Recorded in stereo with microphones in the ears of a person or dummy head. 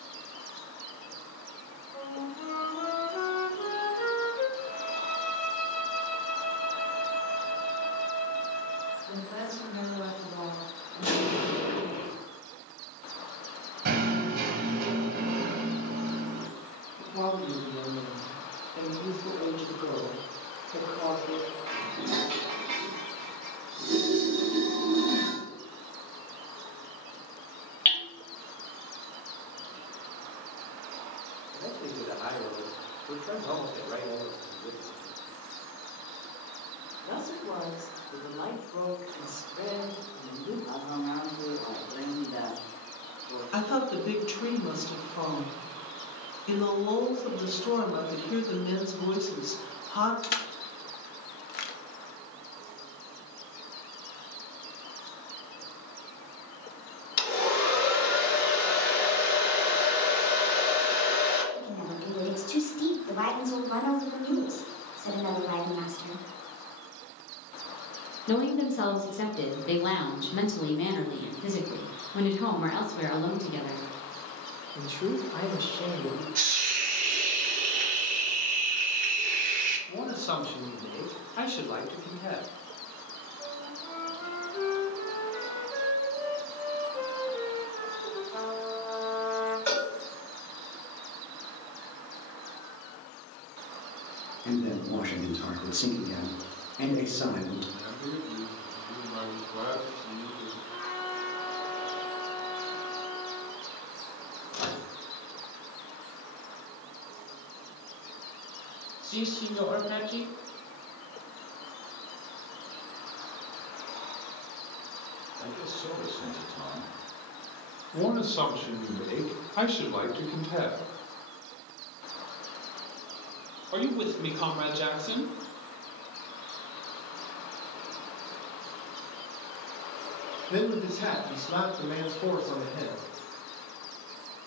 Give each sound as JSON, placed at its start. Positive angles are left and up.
{"t": 1.9, "sound": "a flute", "side_deg": 35, "distance_m": 0.9}
{"t": 4.6, "sound": "a violin", "side_deg": 40, "distance_m": 0.7}
{"t": 9.1, "sound": "a woman speaking", "side_deg": -60, "distance_m": 1.6}
{"t": 10.9, "sound": "an explosion", "side_deg": 40, "distance_m": 1.3}
{"t": 13.8, "sound": "knocking", "side_deg": -50, "distance_m": 0.6}
{"t": 17.0, "sound": "a woman speaking", "side_deg": 70, "distance_m": 2.5}
{"t": 21.7, "sound": "dishes clattering", "side_deg": -25, "distance_m": 0.7}
{"t": 27.9, "sound": "hammering", "side_deg": 10, "distance_m": 0.8}
{"t": 31.5, "sound": "a man speaking", "side_deg": 75, "distance_m": 2.0}
{"t": 37.0, "sound": "a woman speaking", "side_deg": 55, "distance_m": 2.5}
{"t": 40.6, "sound": "a man speaking", "side_deg": 50, "distance_m": 2.0}
{"t": 43.5, "sound": "a woman speaking", "side_deg": 80, "distance_m": 1.2}
{"t": 50.2, "sound": "crushing", "side_deg": 50, "distance_m": 0.6}
{"t": 57.2, "sound": "a hair dryer", "side_deg": 50, "distance_m": 1.4}
{"t": 61.5, "sound": "a woman speaking", "side_deg": 80, "distance_m": 1.9}
{"t": 68.3, "sound": "a woman speaking", "side_deg": 50, "distance_m": 0.7}
{"t": 74.8, "sound": "a man speaking", "side_deg": 20, "distance_m": 0.7}
{"t": 76.3, "sound": "a hiss", "side_deg": -35, "distance_m": 0.7}
{"t": 79.9, "sound": "a man speaking", "side_deg": 45, "distance_m": 1.0}
{"t": 83.4, "sound": "a flute", "side_deg": 5, "distance_m": 2.0}
{"t": 88.3, "sound": "a trumpet", "side_deg": 0, "distance_m": 0.9}
{"t": 89.7, "sound": "a cowbell", "side_deg": 10, "distance_m": 1.4}
{"t": 94.5, "sound": "a man speaking", "side_deg": 55, "distance_m": 1.3}
{"t": 97.7, "sound": "a man speaking", "side_deg": -45, "distance_m": 1.5}
{"t": 100.7, "sound": "a trumpet", "side_deg": 30, "distance_m": 1.9}
{"t": 104.5, "sound": "a microwave", "side_deg": 85, "distance_m": 0.7}
{"t": 109.0, "sound": "a man speaking", "side_deg": 20, "distance_m": 1.1}
{"t": 115.4, "sound": "a man speaking", "side_deg": -10, "distance_m": 1.7}
{"t": 117.9, "sound": "a man speaking", "side_deg": 30, "distance_m": 0.9}
{"t": 123.7, "sound": "a woman speaking", "side_deg": -25, "distance_m": 0.6}
{"t": 130.5, "sound": "a man speaking", "side_deg": 40, "distance_m": 0.8}